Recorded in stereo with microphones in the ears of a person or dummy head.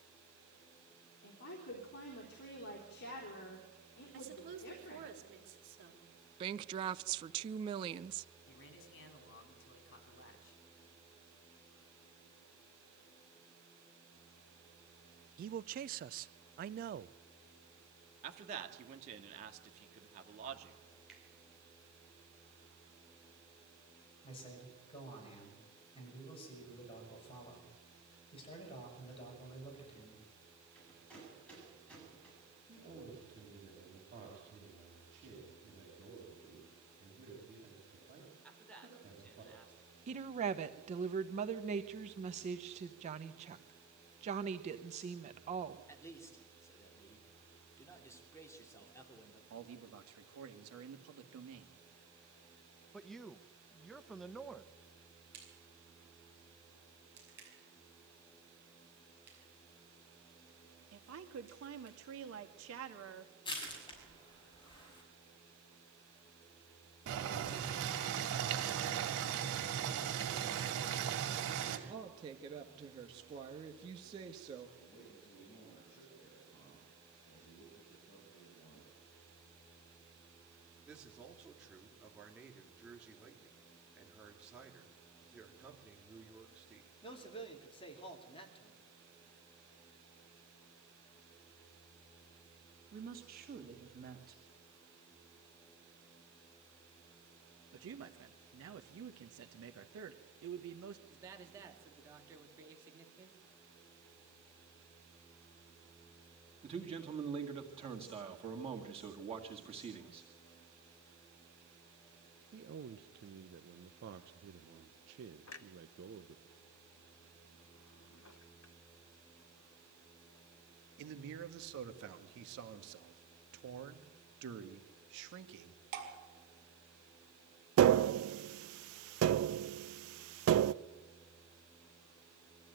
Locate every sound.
1.2 s a woman speaking: 65° left (ahead or behind), 3.5 m
4.1 s a woman speaking: 60° right (ahead or behind), 4 m
6.4 s a woman speaking: 30° right (ahead or behind), 0.6 m
8.5 s a man speaking: 70° left (ahead or behind), 4 m
15.4 s a man speaking: 45° right (ahead or behind), 0.5 m
18.2 s a man speaking: 40° right (ahead or behind), 2 m
21.1 s a finger snap: centre (ahead or behind), 4.5 m
24.2 s a man speaking: 35° left (ahead or behind), 7 m
30.8 s a rattle: 5° left (ahead or behind), 9 m
32.7 s a man speaking: 45° right (ahead or behind), 7 m
38.4 s a man speaking: 5° left (ahead or behind), 4 m
40.1 s a woman speaking: 35° right (ahead or behind), 1.2 m
45.9 s a man speaking: 20° left (ahead or behind), 3 m
49.5 s a man speaking: 85° right, 2 m
52.9 s a man speaking: centre (ahead or behind), 0.8 m
55.3 s a crack: 15° right (ahead or behind), 9.5 m
60.9 s a woman speaking: 65° right (ahead or behind), 2 m
63.5 s crushing: 25° left (ahead or behind), 5.5 m
67.1 s boiling: 75° right (ahead or behind), 2.5 m
71.9 s a woman speaking: 25° right (ahead or behind), 1.5 m
74.8 s a man speaking: 30° left (ahead or behind), 7.5 m
80.9 s a man speaking: 10° right (ahead or behind), 3 m
87.0 s a man speaking: 30° left (ahead or behind), 3 m
92.9 s a woman speaking: 45° right (ahead or behind), 2.5 m
97.7 s a man speaking: 70° right (ahead or behind), 1.3 m
101.1 s a man speaking: 15° right (ahead or behind), 2.5 m
106.6 s a man speaking: 30° right (ahead or behind), 1.9 m
112.5 s a man speaking: 60° right (ahead or behind), 1.0 m
115.5 s a clunk: 65° left (ahead or behind), 0.8 m
121.0 s a man speaking: 70° right (ahead or behind), 1.7 m
125.9 s dripping: 50° right (ahead or behind), 5.5 m
127.8 s tapping: 70° right (ahead or behind), 0.5 m